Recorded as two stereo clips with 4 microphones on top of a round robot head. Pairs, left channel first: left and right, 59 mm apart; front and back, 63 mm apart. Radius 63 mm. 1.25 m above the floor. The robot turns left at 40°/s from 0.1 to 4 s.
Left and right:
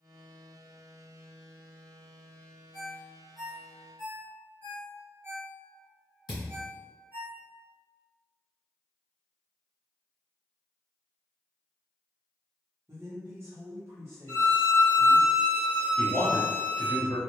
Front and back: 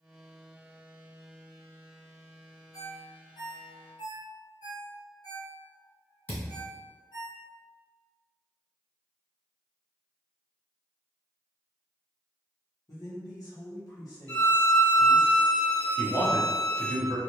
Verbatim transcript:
Within these holy precincts, he wanted to do her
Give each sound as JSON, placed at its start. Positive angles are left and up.
{"t": 2.7, "sound": "a ringtone", "azimuth_deg": 25, "distance_m": 0.9}
{"t": 6.3, "sound": "a thud", "azimuth_deg": 50, "distance_m": 1.9}
{"t": 12.9, "sound": "a woman speaking", "azimuth_deg": -40, "distance_m": 1.1}
{"t": 14.3, "sound": "a violin", "azimuth_deg": 55, "distance_m": 1.2}
{"t": 16.0, "sound": "a man speaking", "azimuth_deg": 35, "distance_m": 1.0}